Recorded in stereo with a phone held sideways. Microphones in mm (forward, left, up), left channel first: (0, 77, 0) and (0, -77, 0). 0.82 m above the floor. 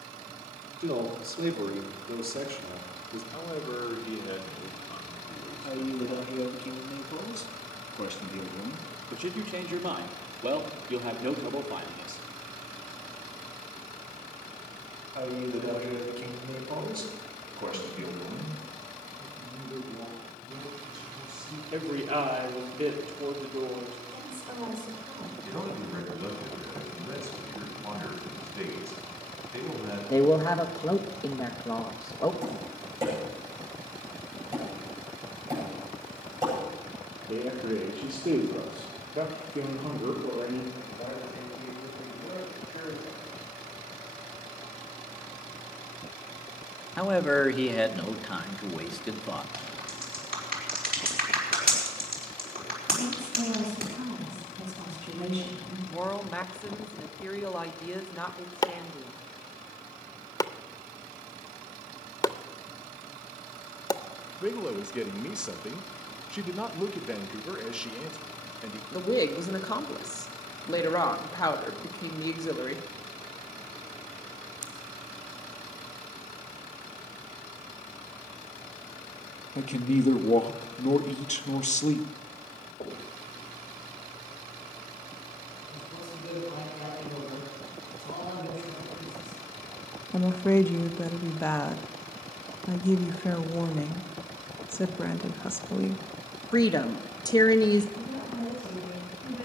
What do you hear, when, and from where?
0.8 s a man speaking: 75° right (ahead or behind), 2.0 m
3.3 s a man speaking: 35° left (ahead or behind), 1.8 m
5.6 s a man speaking: 50° left (ahead or behind), 1.3 m
9.1 s a man speaking: 60° right (ahead or behind), 1.8 m
15.2 s a man speaking: 75° right (ahead or behind), 4 m
19.2 s a man speaking: 5° right (ahead or behind), 7 m
21.7 s a man speaking: 45° right (ahead or behind), 2.5 m
24.1 s a woman speaking: 35° right (ahead or behind), 3 m
25.4 s a man speaking: 20° right (ahead or behind), 4.5 m
30.1 s a man speaking: 20° left (ahead or behind), 0.8 m
32.4 s tapping: 25° right (ahead or behind), 9 m
37.3 s a man speaking: 55° right (ahead or behind), 1.9 m
40.7 s a man speaking: 45° left (ahead or behind), 7 m
47.0 s a man speaking: 5° left (ahead or behind), 0.9 m
49.5 s a crack: 85° right, 4.5 m
53.0 s a woman speaking: 45° right (ahead or behind), 6.5 m
55.9 s a woman speaking: 10° left (ahead or behind), 1.1 m
58.6 s chopping: 25° left (ahead or behind), 0.5 m
64.4 s a man speaking: 5° right (ahead or behind), 0.7 m
68.9 s a woman speaking: 25° left (ahead or behind), 0.9 m
74.6 s a pop: 70° left (ahead or behind), 1.7 m
79.5 s a man speaking: 50° left (ahead or behind), 0.9 m
82.8 s knocking: 60° left (ahead or behind), 2 m
85.7 s a man speaking: 60° left (ahead or behind), 6.5 m
90.1 s a woman speaking: 15° left (ahead or behind), 0.7 m
96.5 s a woman speaking: 25° left (ahead or behind), 0.8 m
98.0 s a woman speaking: 75° left (ahead or behind), 6 m